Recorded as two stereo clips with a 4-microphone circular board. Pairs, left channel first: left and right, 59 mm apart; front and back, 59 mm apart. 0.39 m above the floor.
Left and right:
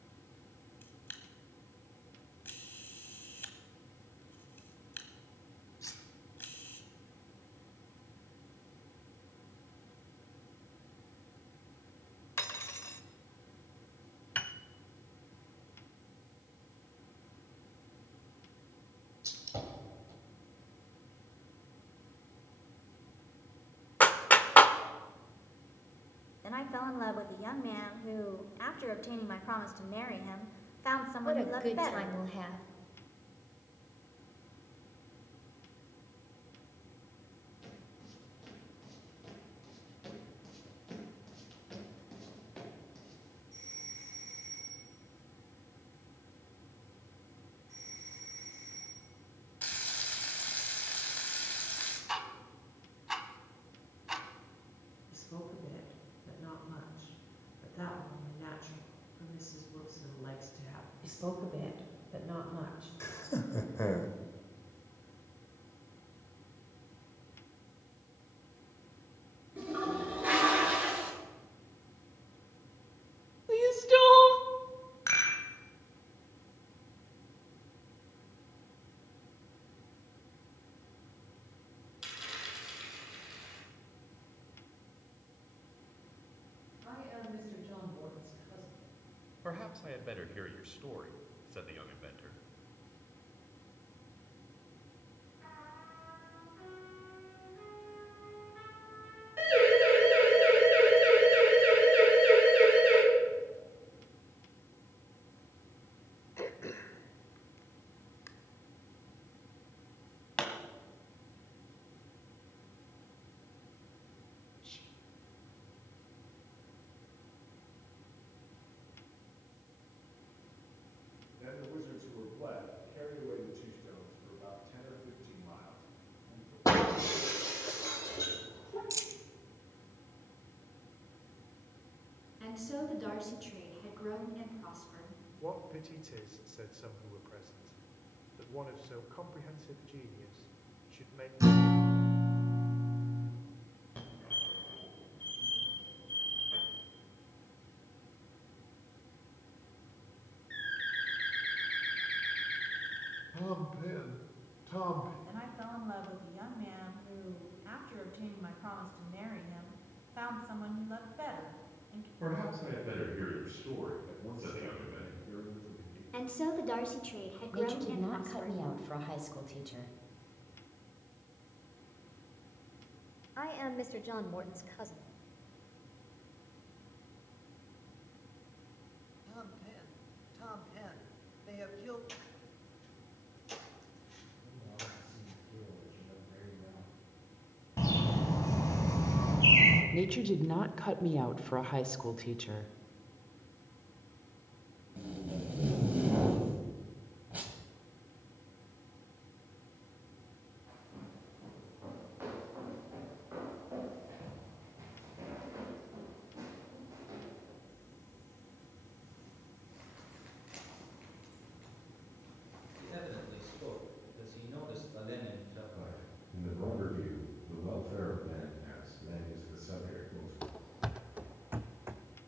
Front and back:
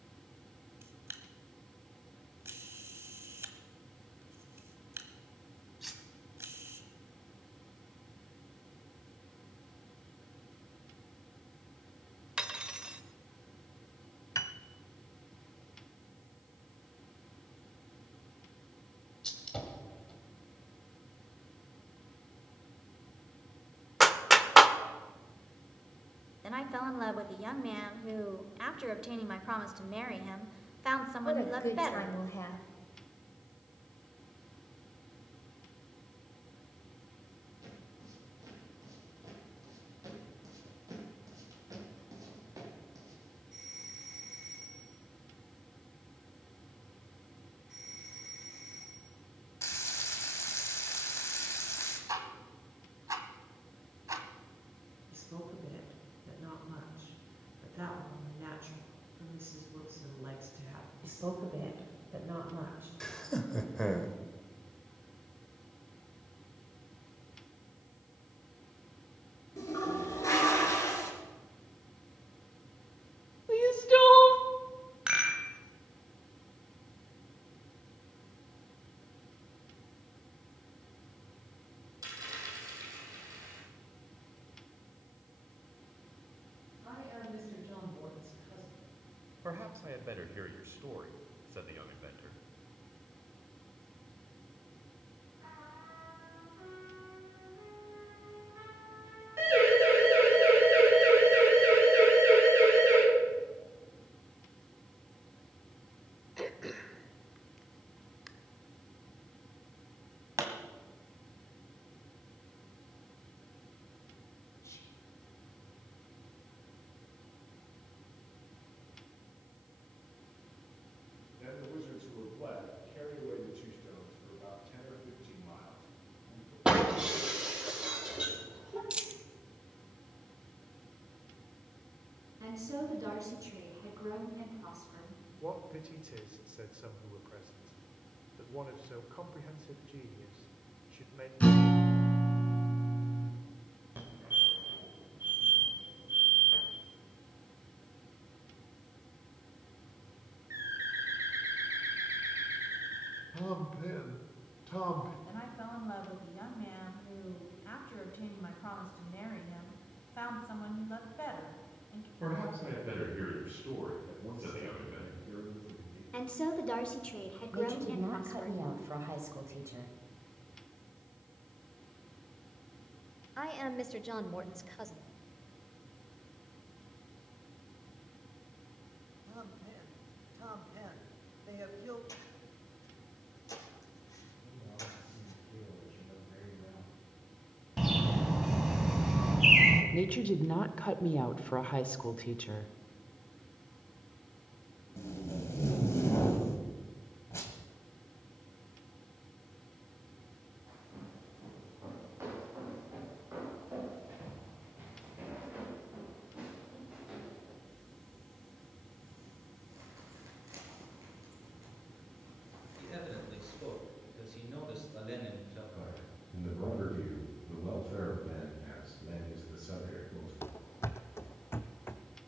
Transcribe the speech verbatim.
Then I fell in love with a young man who, after obtaining my promise to marry him, found someone who loved better. What a good time we'll have. Spoke a bit, but not much. But that was only natural, for Missus Wilson likes to have. He spoke a bit, but not much. Please don't. Perhaps I had better hear your story, said the young inventor. Then the wizards who were bled carried away the two stones for about ten or fifteen miles. And so the Darcy trade had grown and prospered. What pity 'tis, said some who were present, that one of so comprehensive genius should make... Tom Penn, Tom Penn. Then I fell in love with a young man who, after obtaining my promise to marry him, found someone he loved better. And perhaps I had better hear your story, said the young inventor. And so the Darcy trade had grown and prospered. Nature did not cut me out for a high school teacher. I am Mister John Morton's cousin. Tom Penn, Tom Penn. They have killed... Nature did not cut me out for a high school teacher. He evidently spoke because he noticed a Lenin fell. But in the broader view, the welfare of man, as then is the subject most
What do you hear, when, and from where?
0.8 s a camera shutter: 140° left, 1.2 m
5.8 s cutlery clinking: 95° left, 1.8 m
12.4 s cutlery clinking: 110° left, 0.8 m
14.3 s a piano: 25° left, 0.7 m
19.2 s a gunshot: 75° right, 2 m
24.0 s a clap: 95° left, 0.6 m
26.4 s a woman speaking: 105° left, 1.2 m
31.2 s a woman speaking: 5° left, 1.5 m
37.6 s footsteps: 170° right, 9.5 m; by 43.4 s 170° left, 8.5 m
43.5 s a doorbell: 100° right, 9 m
49.6 s frying: 30° left, 2 m
52.1 s ticking: 170° right, 1.2 m
55.1 s a woman speaking: 135° left, 4.5 m
61.0 s a woman speaking: 150° right, 2.0 m
63.0 s laughter: 80° left, 1.4 m
69.6 s a toilet flushing: 25° right, 3.5 m
73.5 s crying: 5° right, 0.9 m
75.1 s a rattle: 110° left, 2 m
82.0 s a dropped coin: 170° right, 4.5 m
86.8 s a woman speaking: 145° right, 9.5 m
89.4 s a man speaking: 160° right, 1.4 m
95.4 s a trumpet: 170° right, 6.5 m
99.4 s a siren: 140° right, 6.5 m; by 103.0 s 155° right, 5.5 m
106.4 s throat clearing: 90° left, 0.7 m
110.4 s a pop: 165° left, 1.8 m
114.6 s whispering: 15° left, 2.5 m
121.4 s a man speaking: 110° right, 8 m
126.7 s breaking glass: 110° left, 6 m
128.9 s a dropped coin: 105° right, 0.8 m
132.4 s a woman speaking: 175° right, 4.5 m
135.4 s a man speaking: 145° right, 1.5 m
141.4 s a guitar: 65° right, 2.5 m
144.0 s a fire alarm: 150° left, 2.5 m
150.5 s a bird: 160° left, 1.2 m
153.3 s a man speaking: 70° left, 1.5 m
155.3 s a woman speaking: 45° right, 2 m
162.2 s a man speaking: 125° right, 6.5 m
164.1 s a man speaking: 165° left, 7.5 m
166.1 s a woman speaking: 50° left, 1.2 m
167.5 s a woman speaking: 175° right, 2 m
173.4 s a woman speaking: 85° left, 1.0 m
179.3 s a man speaking: straight behind, 1.7 m
182.1 s breathing: straight ahead, 3.5 m
184.4 s a man speaking: 105° right, 6 m
187.8 s a bird: 100° left, 2 m
189.9 s a woman speaking: 35° left, 0.9 m
195.0 s tape being pulled: 30° right, 2 m
200.7 s footsteps: 145° right, 10 m; by 207.5 s 105° right, 6.5 m
207.6 s crumpling: 160° right, 6 m
212.8 s a man speaking: 100° right, 6 m
215.7 s a man speaking: 115° right, 8.5 m
220.4 s running footsteps: 30° left, 0.5 m; by 222.0 s 45° right, 1.2 m